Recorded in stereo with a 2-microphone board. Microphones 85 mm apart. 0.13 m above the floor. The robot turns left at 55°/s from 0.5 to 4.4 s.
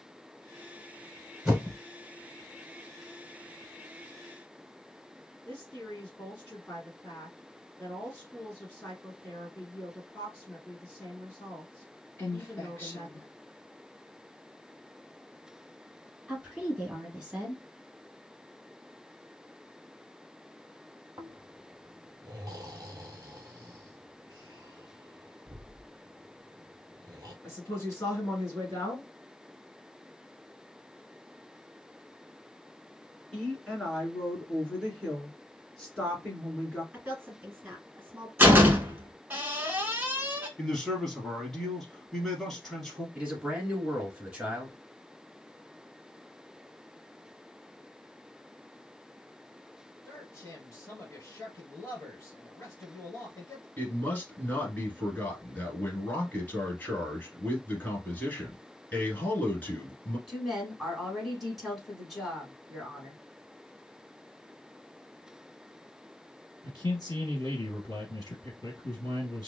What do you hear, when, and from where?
1.4 s a whoosh: 15° right (ahead or behind), 1.7 m; by 1.8 s 10° right (ahead or behind), 1.7 m
5.5 s a woman speaking: 30° left (ahead or behind), 1.3 m
12.2 s a woman speaking: 30° left (ahead or behind), 1.8 m
16.3 s a woman speaking: 10° right (ahead or behind), 1.4 m
21.2 s snoring: 50° right (ahead or behind), 0.6 m
27.4 s a woman speaking: 30° left (ahead or behind), 2.0 m
33.3 s a woman speaking: 5° left (ahead or behind), 1.8 m
36.9 s a woman speaking: 20° right (ahead or behind), 1.5 m
38.4 s a door slam: 25° right (ahead or behind), 0.7 m
40.6 s a man speaking: 5° left (ahead or behind), 1.3 m
43.1 s a man speaking: 15° right (ahead or behind), 1.2 m
50.0 s a man speaking: 30° left (ahead or behind), 1.5 m
53.8 s a man speaking: 20° left (ahead or behind), 1.6 m
60.3 s a woman speaking: centre (ahead or behind), 1.2 m
66.6 s a man speaking: 45° left (ahead or behind), 1.7 m